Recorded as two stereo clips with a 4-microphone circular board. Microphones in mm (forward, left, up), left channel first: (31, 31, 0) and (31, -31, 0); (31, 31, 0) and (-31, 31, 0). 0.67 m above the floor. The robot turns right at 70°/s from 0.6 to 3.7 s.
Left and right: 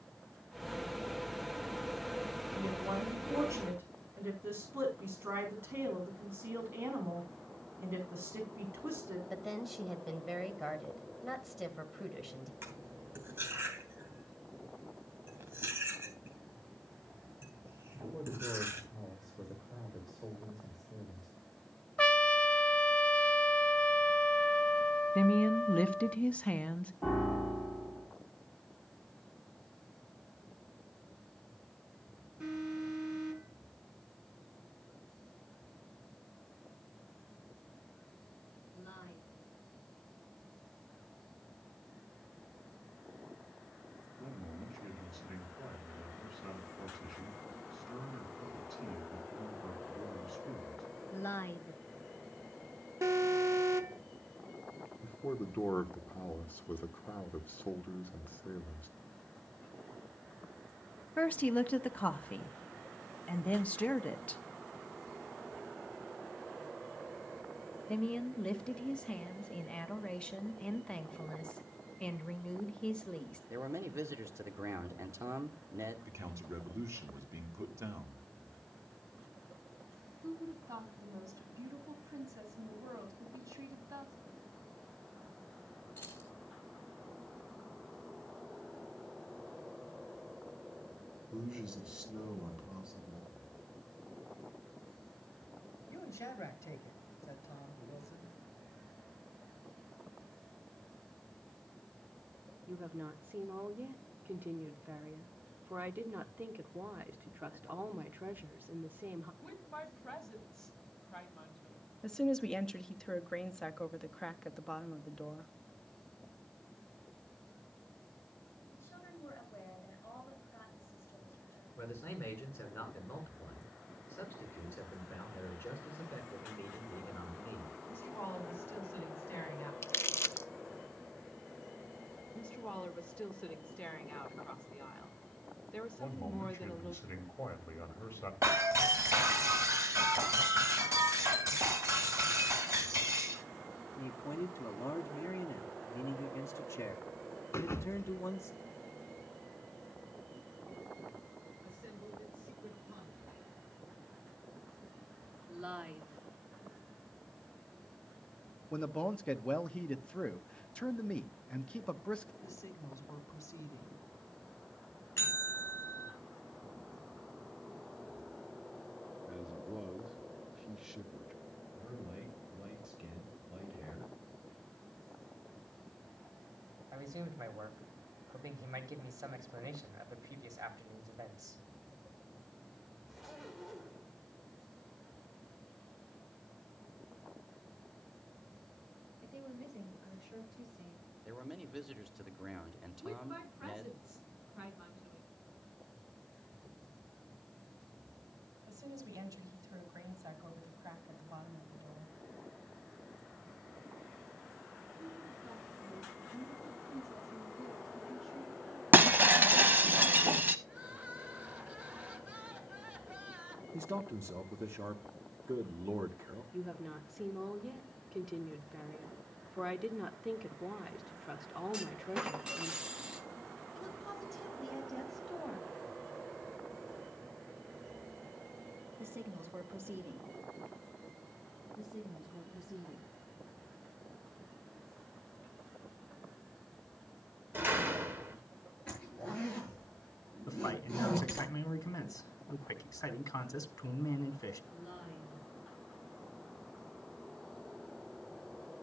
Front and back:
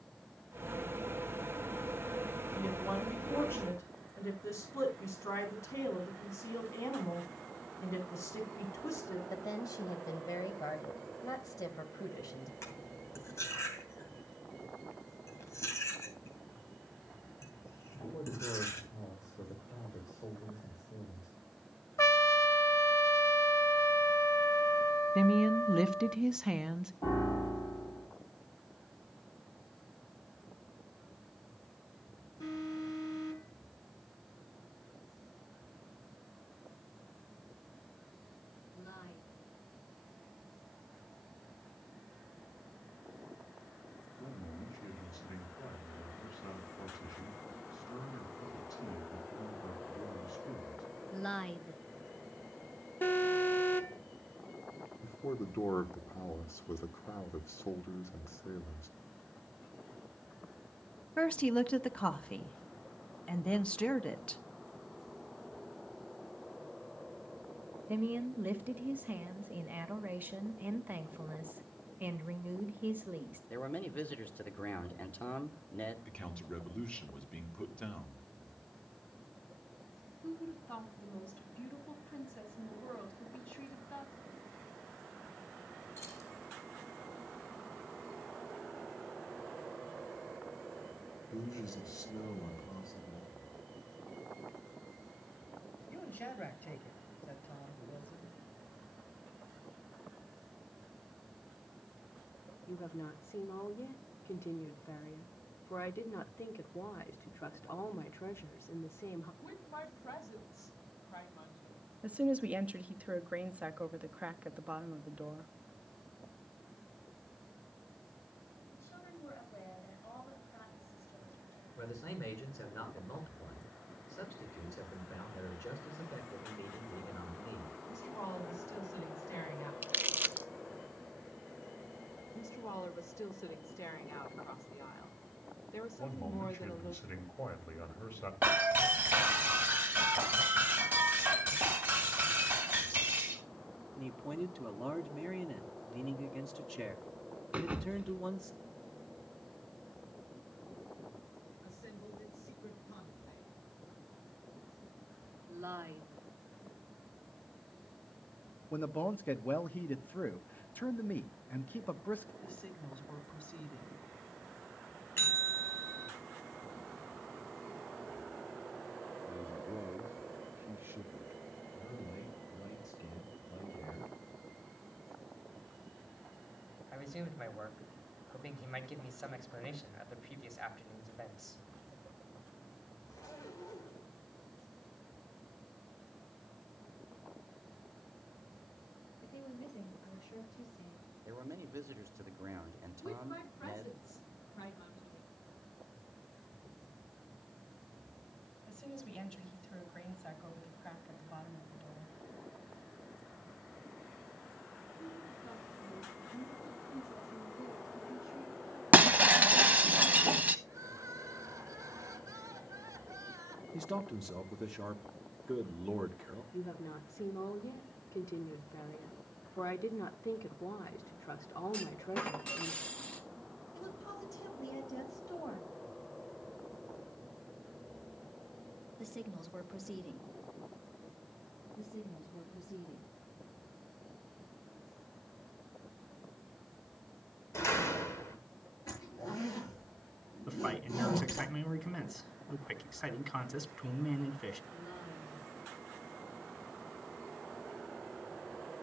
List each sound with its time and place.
2.5 s a woman speaking: 120° right, 5 m; by 9.2 s 35° right, 5 m
9.3 s a woman speaking: straight ahead, 2.5 m
12.6 s cutlery clinking: 40° right, 3 m
17.9 s a man speaking: 5° left, 2.5 m
22.0 s a trumpet: 20° left, 0.9 m
25.1 s a woman speaking: 115° left, 0.6 m
27.0 s a piano: 10° left, 6 m
32.4 s an alarm: 15° right, 10 m
38.7 s a woman speaking: 30° left, 6.5 m
44.2 s a man speaking: 5° left, 8 m
51.1 s a woman speaking: 70° left, 0.6 m
53.0 s an alarm: 50° right, 0.9 m
55.0 s a man speaking: 35° left, 1.4 m
61.2 s a woman speaking: 50° left, 0.8 m
67.9 s a woman speaking: 155° left, 1.3 m
73.5 s a man speaking: 60° right, 1.7 m
76.0 s a man speaking: 70° right, 1.8 m
80.2 s a woman speaking: 65° right, 4.5 m
86.0 s keys jangling: 40° left, 4 m
91.3 s a man speaking: 10° right, 4.5 m
95.9 s a man speaking: 60° left, 4 m
102.7 s a woman speaking: 35° right, 1.3 m
109.4 s a woman speaking: 15° left, 3.5 m
112.0 s a woman speaking: 160° left, 0.8 m
118.7 s a woman speaking: 40° left, 7.5 m
121.8 s a man speaking: 35° left, 6 m
127.8 s a woman speaking: 35° left, 6 m
129.8 s crumpling: 125° left, 0.5 m
132.3 s a woman speaking: 25° left, 1.9 m
136.0 s a man speaking: 45° left, 2.5 m
138.4 s breaking glass: 125° right, 2.5 m
144.0 s a man speaking: 80° left, 0.9 m
147.5 s a thud: 115° left, 0.9 m
151.6 s a man speaking: 30° right, 9 m
155.5 s a woman speaking: 150° right, 1.6 m
158.7 s a man speaking: 30° left, 0.7 m
162.4 s a woman speaking: 60° left, 2.5 m
165.2 s a bell: 45° left, 5 m
169.3 s a man speaking: 165° right, 1.3 m
171.8 s a man speaking: 10° right, 4 m
176.9 s a man speaking: 85° right, 3 m
183.1 s a zipper: straight ahead, 2 m
189.2 s a woman speaking: straight ahead, 9.5 m
191.2 s a man speaking: 170° right, 1.2 m
192.9 s a woman speaking: 10° right, 8 m
198.7 s a woman speaking: 75° right, 4.5 m
205.0 s a woman speaking: 5° left, 7 m
208.9 s breaking glass: 130° right, 0.6 m
210.7 s crying: 155° right, 2.0 m
213.7 s a man speaking: 100° right, 1.3 m
216.5 s a woman speaking: straight ahead, 1.7 m
221.7 s a clunk: 35° right, 1.2 m
223.7 s a woman speaking: 5° left, 5 m
229.0 s a woman speaking: 90° right, 1.4 m
231.8 s a woman speaking: 5° left, 9.5 m
237.5 s a door slam: 35° right, 2 m
238.9 s a zipper: 15° left, 8 m
240.5 s a man speaking: 85° left, 1.5 m
244.7 s a woman speaking: 5° left, 10 m